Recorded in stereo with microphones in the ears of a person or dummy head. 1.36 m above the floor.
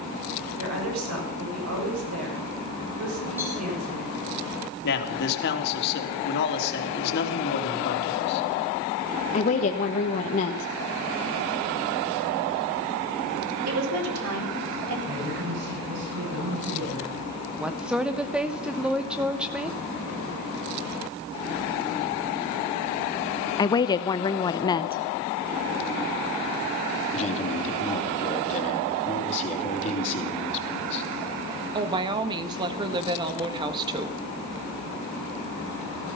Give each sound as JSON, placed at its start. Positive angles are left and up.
{"t": 0.6, "sound": "a woman speaking", "side_deg": -85, "distance_m": 7.5}
{"t": 3.4, "sound": "a cowbell", "side_deg": -10, "distance_m": 6.0}
{"t": 4.8, "sound": "a man speaking", "side_deg": 60, "distance_m": 2.5}
{"t": 9.3, "sound": "a woman speaking", "side_deg": 40, "distance_m": 1.3}
{"t": 13.7, "sound": "a woman speaking", "side_deg": -85, "distance_m": 4.5}
{"t": 15.1, "sound": "a woman speaking", "side_deg": -60, "distance_m": 7.5}
{"t": 17.6, "sound": "a woman speaking", "side_deg": -5, "distance_m": 0.9}
{"t": 23.6, "sound": "a woman speaking", "side_deg": 25, "distance_m": 0.6}
{"t": 27.1, "sound": "a man speaking", "side_deg": 35, "distance_m": 2.5}
{"t": 31.8, "sound": "a woman speaking", "side_deg": -25, "distance_m": 1.4}